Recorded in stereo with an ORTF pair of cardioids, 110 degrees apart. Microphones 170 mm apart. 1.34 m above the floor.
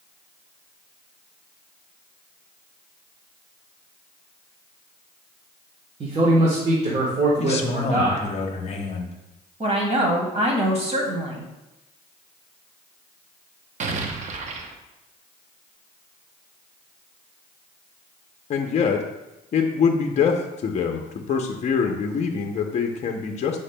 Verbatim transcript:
He felt he must speak to her He forthwith or smiled and die. put out her hand. What I know, I know certainly. And yet, it would be death to them to persevere in believing that they can be justified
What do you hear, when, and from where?
6.0 s a man speaking: 30° right, 1.0 m; by 8.3 s 45° right, 2 m
7.4 s a man speaking: 40° left, 1.2 m
9.6 s a woman speaking: 40° right, 1.8 m
13.8 s an explosion: 45° right, 0.8 m
18.5 s a man speaking: 40° left, 0.7 m